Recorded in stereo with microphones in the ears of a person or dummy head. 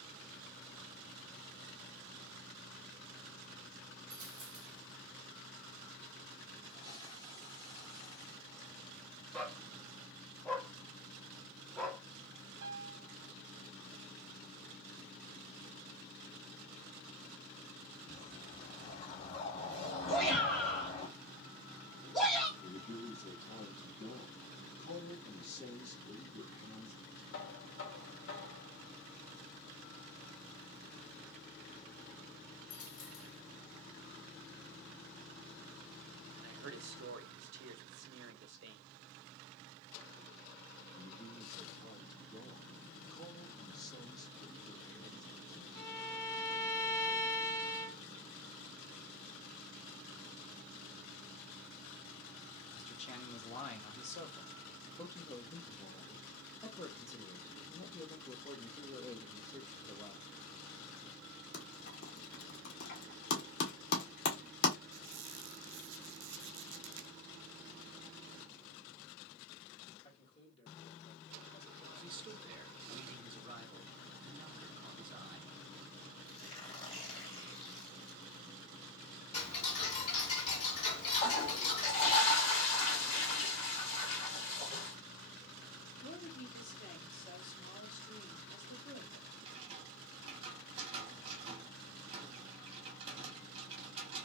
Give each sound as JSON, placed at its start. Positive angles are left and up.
{"t": 4.1, "sound": "a dropped coin", "side_deg": -30, "distance_m": 1.4}
{"t": 6.7, "sound": "a toilet flushing", "side_deg": 25, "distance_m": 1.8}
{"t": 9.3, "sound": "a dog barking", "side_deg": 5, "distance_m": 1.1}
{"t": 12.6, "sound": "a piano", "side_deg": -50, "distance_m": 0.9}
{"t": 18.1, "sound": "a whoosh", "side_deg": 40, "distance_m": 2.5}
{"t": 20.1, "sound": "a shout", "side_deg": 0, "distance_m": 1.6}
{"t": 22.6, "sound": "a man speaking", "side_deg": 30, "distance_m": 1.5}
{"t": 27.3, "sound": "knocking", "side_deg": 75, "distance_m": 1.4}
{"t": 32.7, "sound": "a dropped coin", "side_deg": 60, "distance_m": 1.5}
{"t": 36.4, "sound": "a man speaking", "side_deg": -65, "distance_m": 0.7}
{"t": 40.9, "sound": "a man speaking", "side_deg": 20, "distance_m": 1.1}
{"t": 45.8, "sound": "a violin", "side_deg": 15, "distance_m": 2.5}
{"t": 52.7, "sound": "a man speaking", "side_deg": 35, "distance_m": 0.8}
{"t": 54.9, "sound": "a man speaking", "side_deg": 15, "distance_m": 0.8}
{"t": 61.5, "sound": "typing on a keyboard", "side_deg": 55, "distance_m": 1.2}
{"t": 64.9, "sound": "a squeak", "side_deg": -65, "distance_m": 0.5}
{"t": 70.0, "sound": "a man speaking", "side_deg": 35, "distance_m": 2.0}
{"t": 71.9, "sound": "a man speaking", "side_deg": -30, "distance_m": 1.8}
{"t": 76.3, "sound": "tearing paper", "side_deg": 35, "distance_m": 2.5}
{"t": 79.3, "sound": "ticking", "side_deg": 30, "distance_m": 2.5}
{"t": 81.2, "sound": "a toilet flushing", "side_deg": 40, "distance_m": 2.0}
{"t": 86.0, "sound": "a woman speaking", "side_deg": 45, "distance_m": 2.0}
{"t": 89.5, "sound": "a rattle", "side_deg": -35, "distance_m": 0.9}